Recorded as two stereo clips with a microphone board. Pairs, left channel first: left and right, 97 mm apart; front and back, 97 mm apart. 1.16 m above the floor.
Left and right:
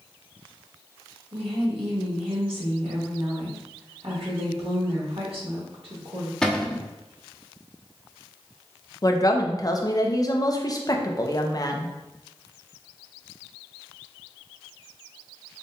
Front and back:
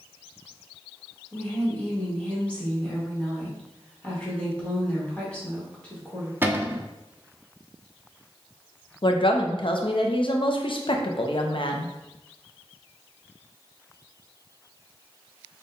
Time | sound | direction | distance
1.3 | a woman speaking | 75° right | 1.4 m
6.4 | a cupboard door | 160° left | 0.5 m
9.0 | a woman speaking | 35° left | 0.6 m